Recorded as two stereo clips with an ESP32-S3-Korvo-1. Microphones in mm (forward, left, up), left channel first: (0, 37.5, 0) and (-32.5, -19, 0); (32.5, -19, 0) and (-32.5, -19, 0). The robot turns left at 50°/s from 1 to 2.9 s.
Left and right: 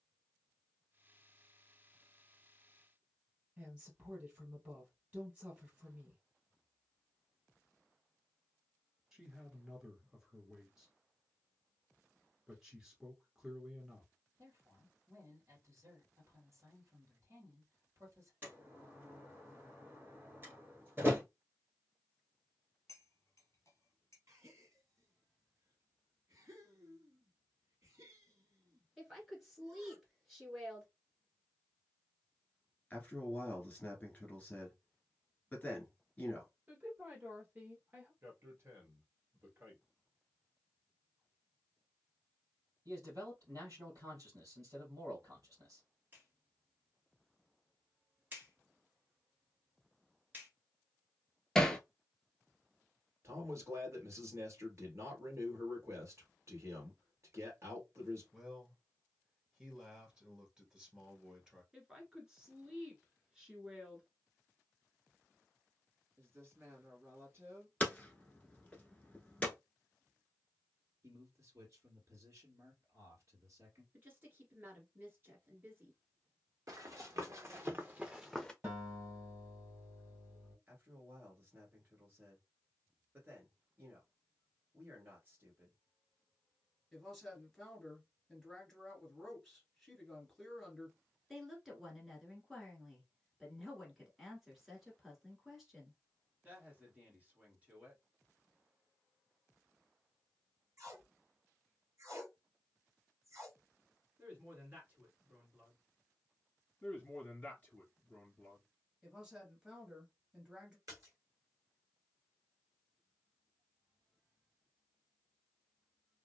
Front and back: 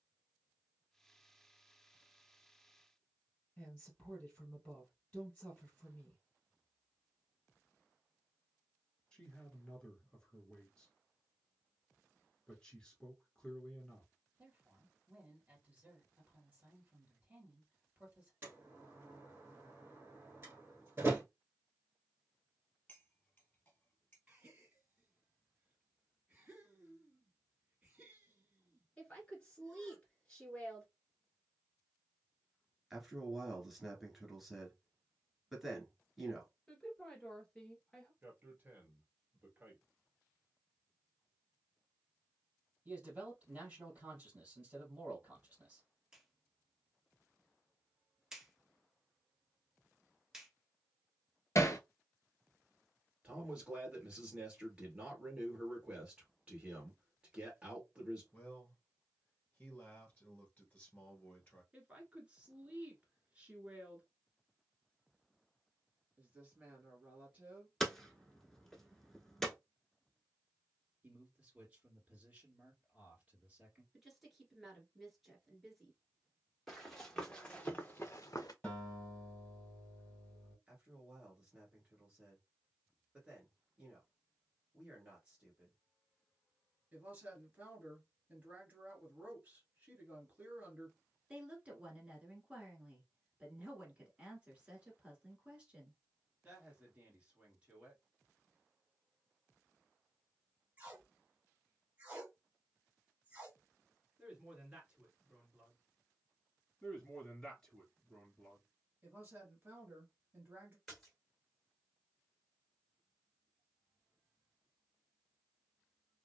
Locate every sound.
3.6 s a woman speaking: 70° right, 1.9 m
9.1 s a man speaking: 50° right, 1.1 m
14.4 s a woman speaking: 115° right, 2 m
18.4 s a door slam: 150° right, 1.4 m
22.9 s cutlery clinking: 55° left, 1.2 m
24.3 s a gasp: 115° right, 2.5 m
29.0 s a woman speaking: 35° right, 1.6 m
32.9 s a man speaking: 95° left, 1.2 m
36.7 s a woman speaking: 75° right, 1.4 m
38.2 s a man speaking: 130° right, 1.5 m
42.9 s a man speaking: 115° right, 2 m
46.1 s a clap: 115° right, 1.5 m
51.5 s hammering: 20° right, 0.5 m
53.2 s a man speaking: 110° right, 1.7 m
58.3 s a man speaking: 55° right, 1.2 m
61.7 s a woman speaking: 170° left, 1.2 m
66.2 s a woman speaking: 125° right, 1.9 m
67.8 s hammering: 75° left, 0.9 m
71.0 s a man speaking: 120° right, 2.5 m
73.9 s a woman speaking: 90° right, 1.4 m
76.7 s running footsteps: 85° right, 1.5 m; by 78.5 s 20° right, 0.6 m
78.6 s a guitar: 70° right, 1.9 m
80.7 s a man speaking: 125° right, 1.6 m
86.9 s a woman speaking: 140° left, 1.5 m
91.3 s a woman speaking: 155° left, 1.3 m
96.4 s a woman speaking: 145° right, 1.5 m
100.8 s tape being pulled: 120° right, 2.5 m
104.2 s a man speaking: 125° right, 1.6 m
106.8 s a man speaking: 65° left, 1.7 m
109.0 s a woman speaking: 160° left, 1.7 m
110.9 s a splash: 85° right, 1.6 m